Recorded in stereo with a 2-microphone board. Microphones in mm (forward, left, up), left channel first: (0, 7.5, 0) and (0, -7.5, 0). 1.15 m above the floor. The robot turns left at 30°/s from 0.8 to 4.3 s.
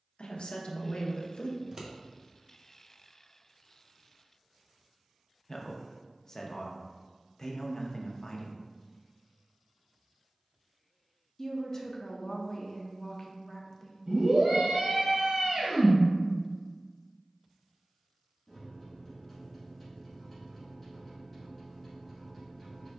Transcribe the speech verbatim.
I have sent him away with a flea." "No," said Otto, "they know nothing of fighting." He overtook her a long way in, walking rapidly.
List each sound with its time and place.
0.2 s a woman speaking: 80° left, 0.7 m; by 1.5 s 60° left (ahead or behind), 0.7 m
1.6 s scissors: 35° right (ahead or behind), 0.7 m; by 1.9 s 40° right (ahead or behind), 0.7 m
5.5 s a man speaking: 30° left (ahead or behind), 0.6 m
11.4 s a woman speaking: 25° left (ahead or behind), 0.6 m
14.1 s a scream: 80° right, 1.7 m
18.5 s a microwave: 10° left (ahead or behind), 1.3 m